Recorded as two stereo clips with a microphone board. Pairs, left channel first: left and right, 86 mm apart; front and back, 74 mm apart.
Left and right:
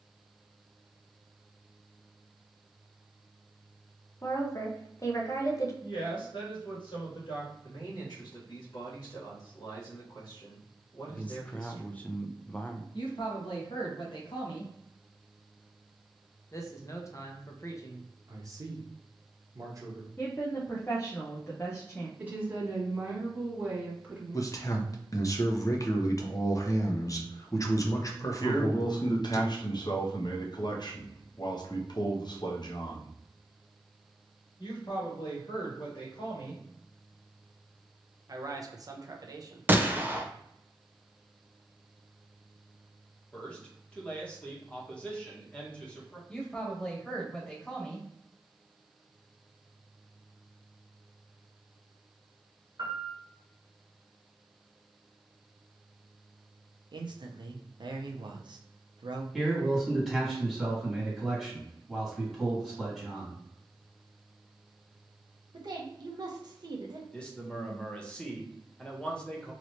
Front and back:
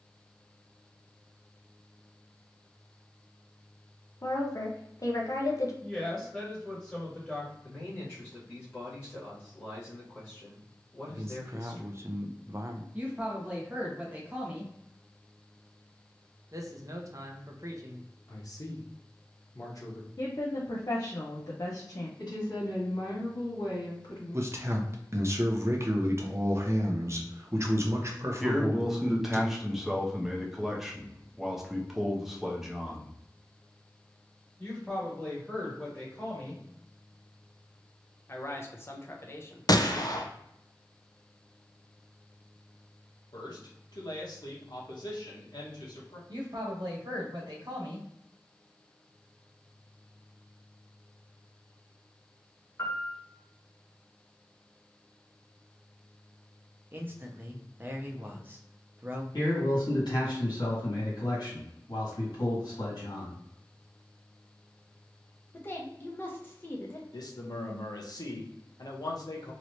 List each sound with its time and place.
4.2 s a woman speaking: 40° left, 0.8 m
5.8 s a woman speaking: 75° left, 1.6 m
7.6 s a man speaking: 60° left, 1.5 m
11.1 s a man speaking: 155° left, 0.5 m
12.9 s a woman speaking: 110° left, 1.3 m
16.5 s a man speaking: 140° left, 0.6 m
18.3 s a man speaking: 40° right, 1.1 m
20.2 s a woman speaking: 30° left, 0.7 m
22.2 s a woman speaking: 15° right, 1.7 m
24.3 s a man speaking: 135° left, 0.6 m
28.4 s a man speaking: 95° left, 0.8 m
34.6 s a woman speaking: 75° left, 1.6 m
38.3 s a man speaking: 50° right, 0.7 m
39.7 s a gunshot: 25° right, 0.5 m
43.3 s a man speaking: 15° left, 1.2 m
46.3 s a woman speaking: 170° left, 1.5 m
52.8 s a piano: 50° right, 1.2 m
56.9 s a man speaking: 120° right, 0.7 m
59.3 s a man speaking: 5° right, 2.0 m
65.5 s a woman speaking: 60° right, 0.9 m
67.1 s a man speaking: 15° left, 0.9 m